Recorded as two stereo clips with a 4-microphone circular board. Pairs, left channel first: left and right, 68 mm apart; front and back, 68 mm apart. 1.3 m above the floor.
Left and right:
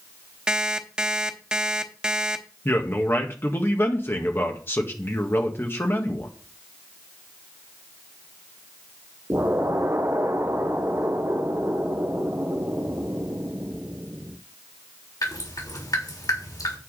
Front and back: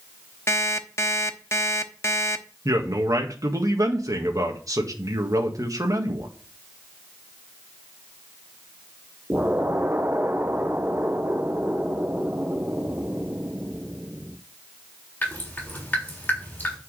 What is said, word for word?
You have no right to believe anything about such near relatives from anyone.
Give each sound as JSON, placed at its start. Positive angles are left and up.
{"t": 0.5, "sound": "an alarm clock", "azimuth_deg": -20, "distance_m": 0.9}
{"t": 2.6, "sound": "a man speaking", "azimuth_deg": 145, "distance_m": 1.7}
{"t": 9.3, "sound": "an explosion", "azimuth_deg": -130, "distance_m": 1.0}
{"t": 15.2, "sound": "dripping", "azimuth_deg": 65, "distance_m": 3.5}